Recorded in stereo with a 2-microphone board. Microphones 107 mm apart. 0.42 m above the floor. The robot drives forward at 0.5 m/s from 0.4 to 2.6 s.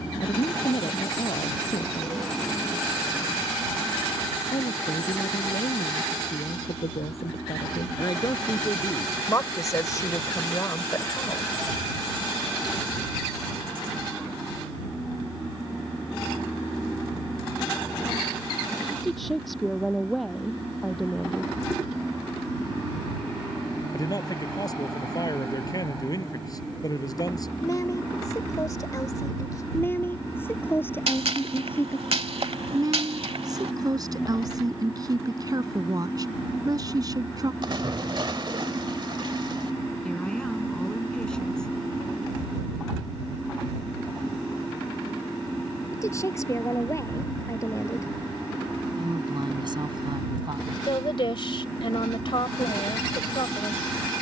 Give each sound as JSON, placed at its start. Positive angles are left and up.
{"t": 0.2, "sound": "a woman speaking", "side_deg": 60}
{"t": 4.5, "sound": "a woman speaking", "side_deg": 85}
{"t": 8.0, "sound": "a man speaking", "side_deg": 40}
{"t": 9.3, "sound": "a woman speaking", "side_deg": 35}
{"t": 18.9, "sound": "a woman speaking", "side_deg": 0}
{"t": 23.9, "sound": "a man speaking", "side_deg": 40}
{"t": 27.6, "sound": "a woman speaking", "side_deg": 35}
{"t": 29.7, "sound": "a woman speaking", "side_deg": 20}
{"t": 31.1, "sound": "a gunshot", "side_deg": -75}
{"t": 32.7, "sound": "a woman speaking", "side_deg": -40}
{"t": 37.6, "sound": "a splash", "side_deg": -50}
{"t": 40.0, "sound": "a woman speaking", "side_deg": 10}
{"t": 45.9, "sound": "a woman speaking", "side_deg": 30}
{"t": 49.0, "sound": "a woman speaking", "side_deg": -50}
{"t": 50.9, "sound": "a woman speaking", "side_deg": 55}